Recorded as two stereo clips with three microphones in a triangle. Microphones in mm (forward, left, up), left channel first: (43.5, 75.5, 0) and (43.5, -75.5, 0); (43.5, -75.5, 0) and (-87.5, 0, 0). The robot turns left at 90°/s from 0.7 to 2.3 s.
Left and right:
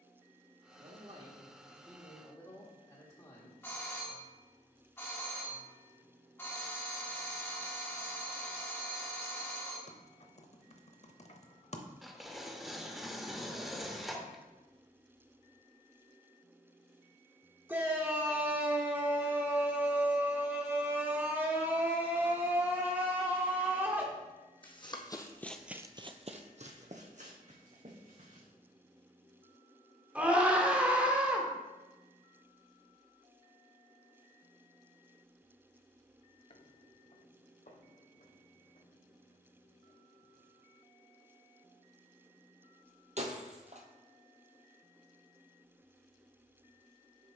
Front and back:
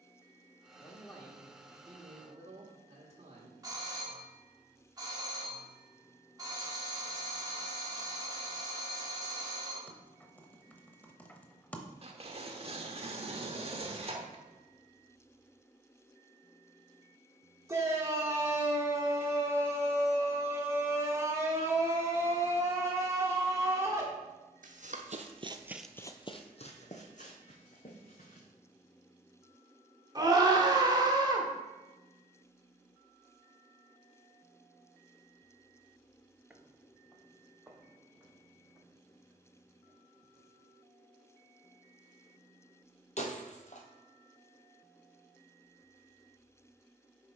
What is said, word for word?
One light beaming a little at a time.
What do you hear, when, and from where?
0.8 s a man speaking: 80° right, 1.3 m; by 3.5 s 140° left, 1.3 m
3.6 s a doorbell: 140° left, 1.5 m
9.9 s typing on a keyboard: 50° left, 0.7 m
12.0 s tearing paper: straight behind, 1.0 m
17.7 s a shout: 155° right, 1.6 m
24.6 s running footsteps: 140° left, 1.2 m; by 28.5 s 55° right, 2.5 m
30.1 s a scream: 165° right, 1.5 m
36.5 s footsteps: 75° left, 0.6 m; by 40.6 s 65° left, 3.5 m
43.2 s breaking glass: 55° right, 1.1 m